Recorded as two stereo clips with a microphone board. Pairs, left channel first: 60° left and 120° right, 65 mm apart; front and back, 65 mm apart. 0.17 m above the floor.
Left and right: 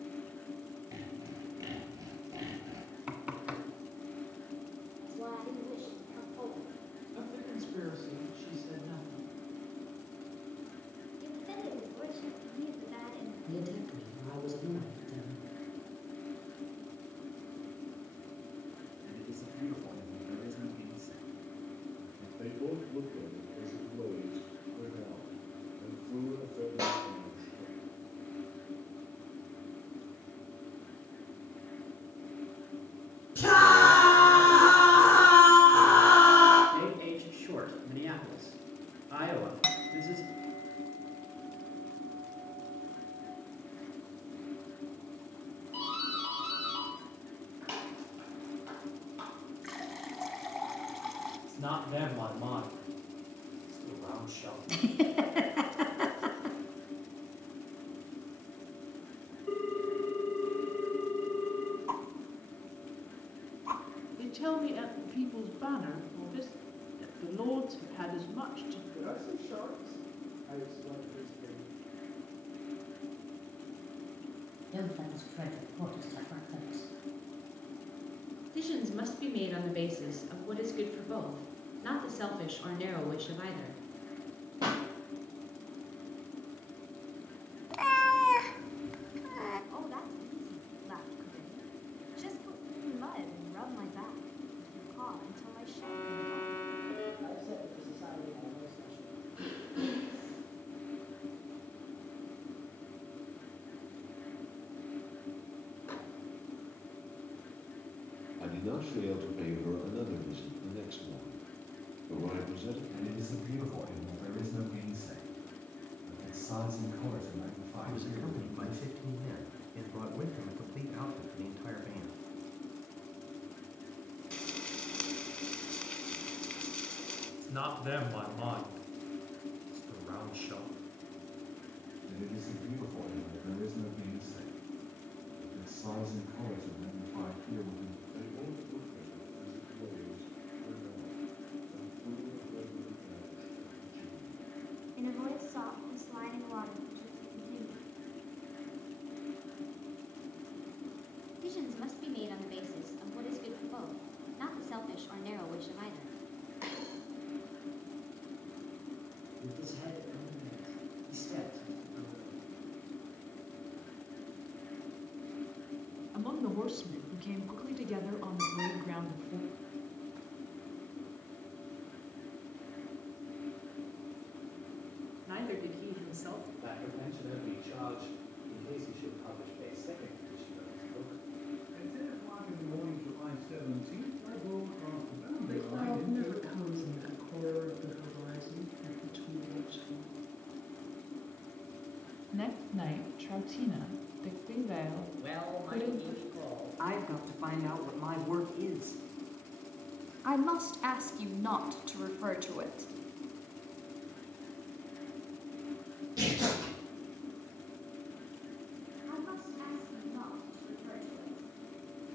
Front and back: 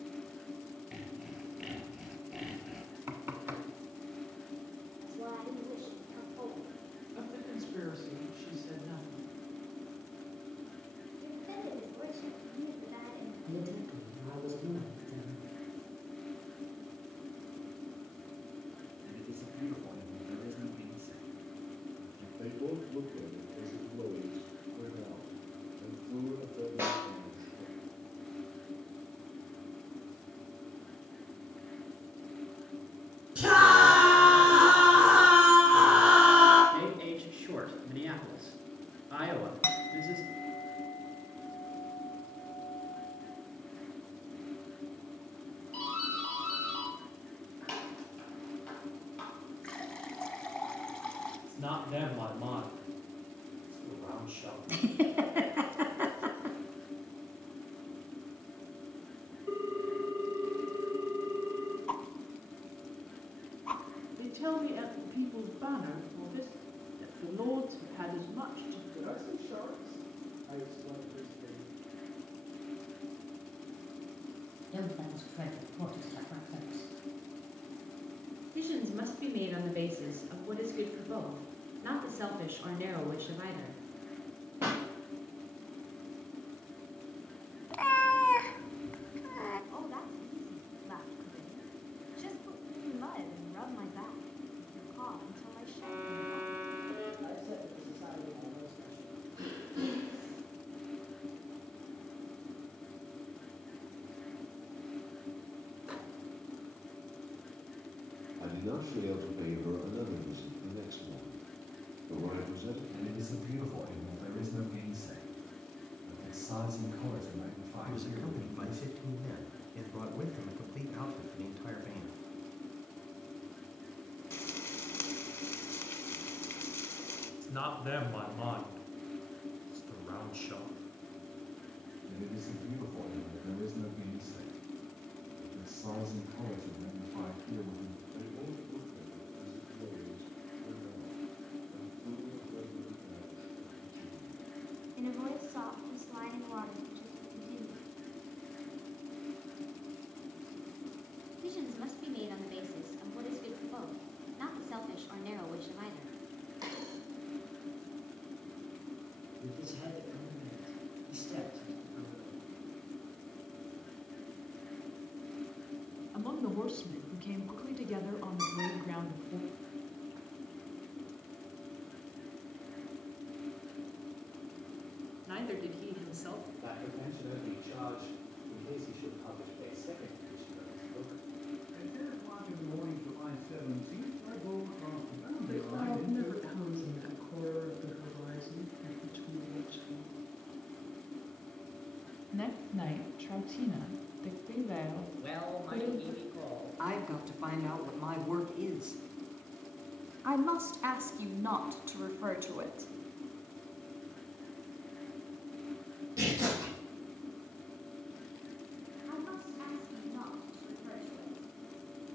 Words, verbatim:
Of the conspiracy, she said nothing. You said it was worse for you than that and... Politically, I was one of them. And it is a beautiful evening, there is no gainsay. They both looked at it as it blazed, went out, and flew in a feather extinguisher. Minneapolis, Iowa. Missus It's not them on mine. It's the round shot. They tell me at the People's Banner for this the Lords have had as much to do. Did I say sharks? I exclaimed hastily. Don't let us tread the quarters like our clothes. Decisions must be made on the basis of what is good for both, not the selfish or narrow wish of either. Oh, that's easy, laughed Corinne. Just put me in mud and rub my back with your paw until my shell comes off. I accepted the society by no special. I did not fail to pay her another visit the next morning. Arrived was at and it is a beautiful animal, there is no gainsay. But its size and colors are magnified. He was accompanied by fifteen men and brought with him a complete outfit for the entire band. Not them on mine. It's the round shot. And it is a beautiful animal, there is no gainsay. Its size and colors are magnified here within. They both looked at it as it blazed, went out, and flew in a feather extinguisher. In a voice soft as sliding water, continued. Decisions must be made on the basis of what is good for both, not the selfish or narrow wish of either. With his head underneath, he stepped into the doorway. Among the horsemen who came quickly together on the parade ground of Fort neither did he himself. That could mention be charged in case he should publish a second edition of his book. At ten o'clock in the morning, July seventeenth, I drove across the boundary line into never comes in that corner of the horizon at between each one. Next night, Troutina, Dixie Vale. Well, my easy call. I've got to find out what my work is. I must ask you not to refer to it.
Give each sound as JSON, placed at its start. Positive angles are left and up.
{"t": 0.9, "sound": "sawing", "azimuth_deg": -95, "distance_m": 1.9}
{"t": 3.1, "sound": "knocking", "azimuth_deg": -175, "distance_m": 1.1}
{"t": 5.0, "sound": "a woman speaking", "azimuth_deg": 180, "distance_m": 6.0}
{"t": 7.2, "sound": "a woman speaking", "azimuth_deg": -95, "distance_m": 3.5}
{"t": 11.2, "sound": "a woman speaking", "azimuth_deg": 170, "distance_m": 2.5}
{"t": 13.5, "sound": "a man speaking", "azimuth_deg": 150, "distance_m": 3.0}
{"t": 19.1, "sound": "a man speaking", "azimuth_deg": -135, "distance_m": 2.0}
{"t": 22.4, "sound": "a man speaking", "azimuth_deg": -155, "distance_m": 6.0}
{"t": 26.8, "sound": "a snare drum", "azimuth_deg": -125, "distance_m": 3.5}
{"t": 33.4, "sound": "a scream", "azimuth_deg": 110, "distance_m": 2.0}
{"t": 36.7, "sound": "a woman speaking", "azimuth_deg": -110, "distance_m": 2.5}
{"t": 39.6, "sound": "a clink", "azimuth_deg": -10, "distance_m": 1.1}
{"t": 45.7, "sound": "a doorbell", "azimuth_deg": -80, "distance_m": 5.0}
{"t": 49.6, "sound": "a running tap", "azimuth_deg": -35, "distance_m": 0.9}
{"t": 51.5, "sound": "a man speaking", "azimuth_deg": -110, "distance_m": 4.0}
{"t": 54.7, "sound": "a giggle", "azimuth_deg": 170, "distance_m": 1.3}
{"t": 59.5, "sound": "a ringtone", "azimuth_deg": 140, "distance_m": 2.5}
{"t": 61.9, "sound": "a whoosh", "azimuth_deg": -70, "distance_m": 0.7}
{"t": 64.2, "sound": "a woman speaking", "azimuth_deg": 145, "distance_m": 1.6}
{"t": 68.9, "sound": "a man speaking", "azimuth_deg": -165, "distance_m": 5.0}
{"t": 74.7, "sound": "a woman speaking", "azimuth_deg": -75, "distance_m": 5.0}
{"t": 78.5, "sound": "a woman speaking", "azimuth_deg": 135, "distance_m": 2.5}
{"t": 84.6, "sound": "a pop", "azimuth_deg": -125, "distance_m": 4.0}
{"t": 87.7, "sound": "a cat meowing", "azimuth_deg": -10, "distance_m": 0.5}
{"t": 89.7, "sound": "a woman speaking", "azimuth_deg": -40, "distance_m": 1.0}
{"t": 95.8, "sound": "a violin", "azimuth_deg": 120, "distance_m": 2.0}
{"t": 97.2, "sound": "a man speaking", "azimuth_deg": 175, "distance_m": 6.0}
{"t": 99.3, "sound": "throat clearing", "azimuth_deg": 170, "distance_m": 5.5}
{"t": 105.9, "sound": "a microwave", "azimuth_deg": 110, "distance_m": 1.4}
{"t": 108.4, "sound": "a man speaking", "azimuth_deg": 170, "distance_m": 4.0}
{"t": 112.9, "sound": "a man speaking", "azimuth_deg": -175, "distance_m": 7.0}
{"t": 117.8, "sound": "a man speaking", "azimuth_deg": -80, "distance_m": 1.9}
{"t": 124.3, "sound": "frying", "azimuth_deg": 0, "distance_m": 0.6}
{"t": 127.4, "sound": "a man speaking", "azimuth_deg": -65, "distance_m": 1.9}
{"t": 132.1, "sound": "a man speaking", "azimuth_deg": 180, "distance_m": 6.5}
{"t": 138.1, "sound": "a man speaking", "azimuth_deg": -170, "distance_m": 6.5}
{"t": 145.0, "sound": "a woman speaking", "azimuth_deg": -135, "distance_m": 1.5}
{"t": 151.4, "sound": "a woman speaking", "azimuth_deg": 125, "distance_m": 1.0}
{"t": 156.6, "sound": "a dropped coin", "azimuth_deg": -175, "distance_m": 4.0}
{"t": 159.3, "sound": "a man speaking", "azimuth_deg": -115, "distance_m": 2.0}
{"t": 166.1, "sound": "a woman speaking", "azimuth_deg": -50, "distance_m": 1.1}
{"t": 168.4, "sound": "a squeak", "azimuth_deg": -160, "distance_m": 6.0}
{"t": 175.3, "sound": "a woman speaking", "azimuth_deg": -100, "distance_m": 1.8}
{"t": 176.6, "sound": "a man speaking", "azimuth_deg": -140, "distance_m": 6.5}
{"t": 181.7, "sound": "a man speaking", "azimuth_deg": -60, "distance_m": 3.0}
{"t": 185.5, "sound": "a woman speaking", "azimuth_deg": -65, "distance_m": 2.0}
{"t": 192.3, "sound": "a woman speaking", "azimuth_deg": -45, "distance_m": 1.3}
{"t": 195.2, "sound": "a man speaking", "azimuth_deg": -75, "distance_m": 2.0}
{"t": 196.8, "sound": "a man speaking", "azimuth_deg": -115, "distance_m": 1.6}
{"t": 200.2, "sound": "a woman speaking", "azimuth_deg": -170, "distance_m": 1.2}
{"t": 206.2, "sound": "tearing paper", "azimuth_deg": -135, "distance_m": 6.5}
{"t": 209.1, "sound": "a woman speaking", "azimuth_deg": -115, "distance_m": 1.5}